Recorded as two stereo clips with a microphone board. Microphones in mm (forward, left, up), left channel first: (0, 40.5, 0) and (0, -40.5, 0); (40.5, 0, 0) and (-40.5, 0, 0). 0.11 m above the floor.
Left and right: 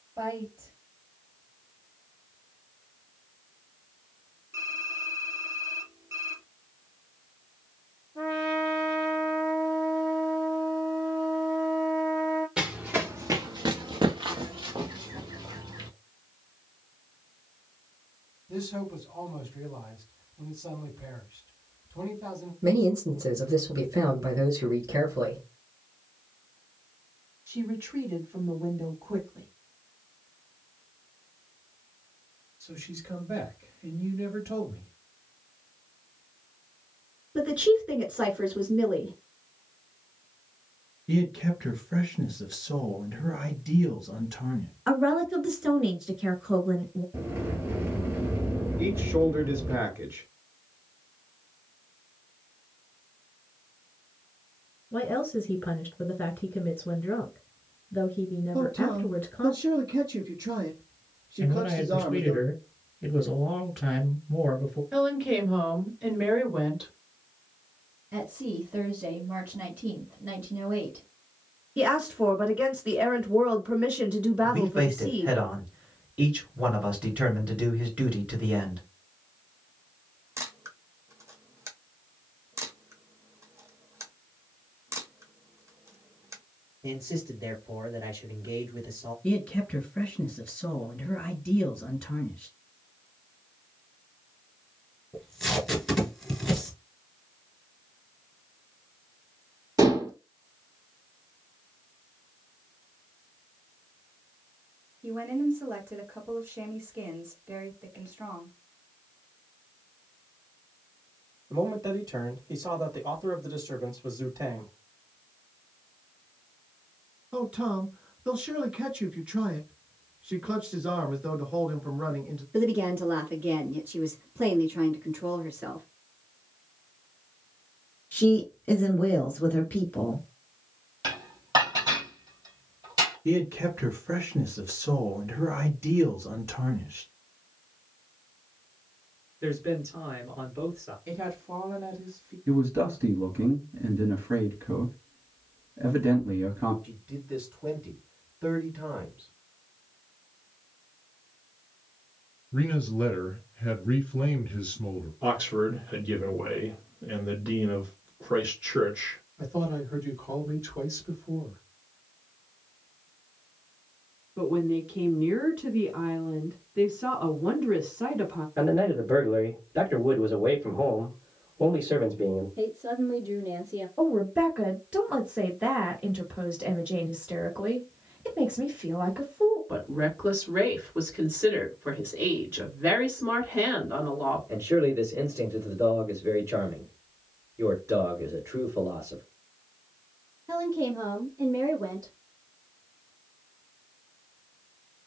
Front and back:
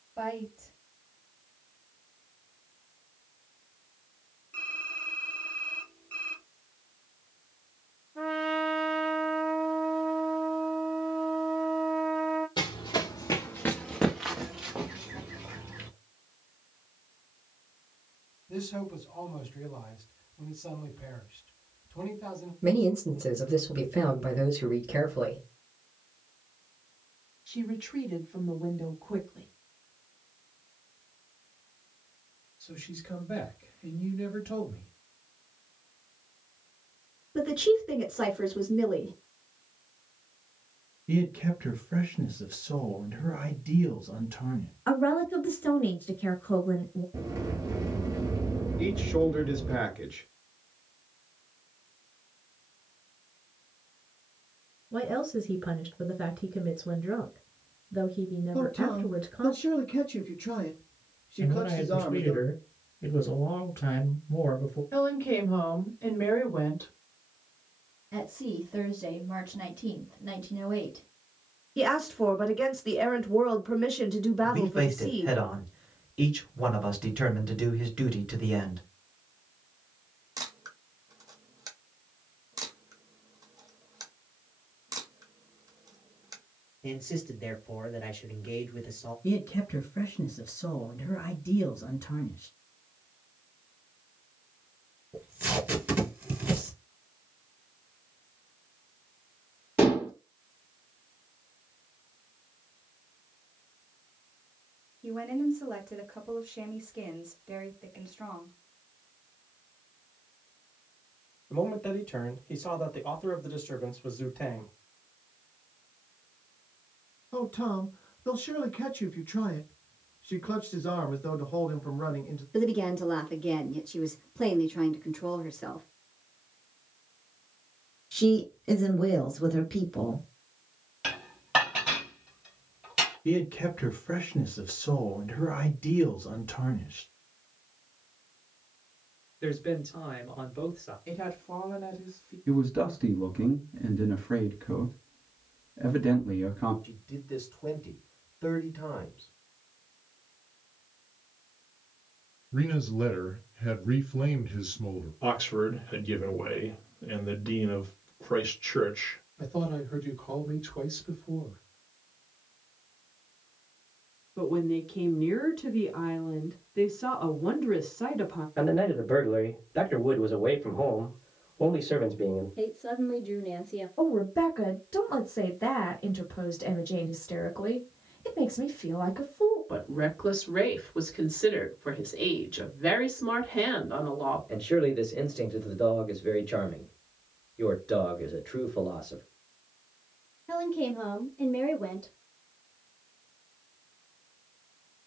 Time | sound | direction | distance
0.2 | a woman speaking | 105° right | 2.5 m
4.5 | typing on a keyboard | 65° right | 2.5 m
8.2 | a trumpet | 85° right | 1.6 m
12.6 | running footsteps | 10° right | 0.8 m
18.5 | a man speaking | 80° right | 2.5 m
22.6 | a man speaking | 120° right | 2 m
27.5 | a woman speaking | 105° right | 1.8 m
32.6 | a man speaking | 70° right | 2 m
37.4 | a woman speaking | 125° right | 1.2 m
41.1 | a man speaking | 170° right | 1.8 m
44.9 | a woman speaking | 20° right | 1.1 m
47.1 | a sliding door | 145° right | 0.8 m
48.8 | a man speaking | 110° right | 1.3 m
54.9 | a woman speaking | 120° left | 1.2 m
58.5 | a man speaking | 65° right | 2 m
61.4 | a man speaking | 5° right | 1.5 m
64.9 | a woman speaking | 15° right | 1.3 m
68.1 | a woman speaking | 125° right | 1.4 m
71.8 | a woman speaking | 100° right | 1.1 m
74.4 | a man speaking | 125° right | 1.6 m
80.4 | a camera shutter | 145° right | 0.7 m
86.8 | a man speaking | 80° right | 2 m
89.2 | a man speaking | 10° left | 1.7 m
95.1 | tape being pulled | 170° left | 1.3 m
99.8 | dishes clattering | 120° right | 1.6 m
105.0 | a woman speaking | 115° right | 1.4 m
111.5 | a man speaking | 75° right | 1.8 m
117.3 | a man speaking | 30° right | 1.2 m
122.5 | a woman speaking | 65° right | 1.3 m
128.1 | a woman speaking | 75° left | 1.1 m
131.0 | dishes clattering | 100° right | 2.0 m
133.2 | a man speaking | 55° right | 1.8 m
139.4 | a man speaking | 70° right | 1.7 m
141.1 | a woman speaking | 50° right | 1.5 m
142.5 | a man speaking | 120° right | 1.8 m
146.8 | a man speaking | 40° right | 1.8 m
152.5 | a man speaking | 115° left | 1.1 m
155.2 | a man speaking | 60° right | 1.5 m
159.4 | a man speaking | 70° right | 2 m
164.4 | a woman speaking | 75° right | 1.3 m
168.6 | a man speaking | 90° right | 1.8 m
172.6 | a woman speaking | 85° right | 1.4 m
174.0 | a woman speaking | 35° right | 1.3 m
179.7 | a woman speaking | 60° right | 1.9 m
184.5 | a man speaking | 80° right | 1.8 m
190.5 | a woman speaking | 70° right | 2 m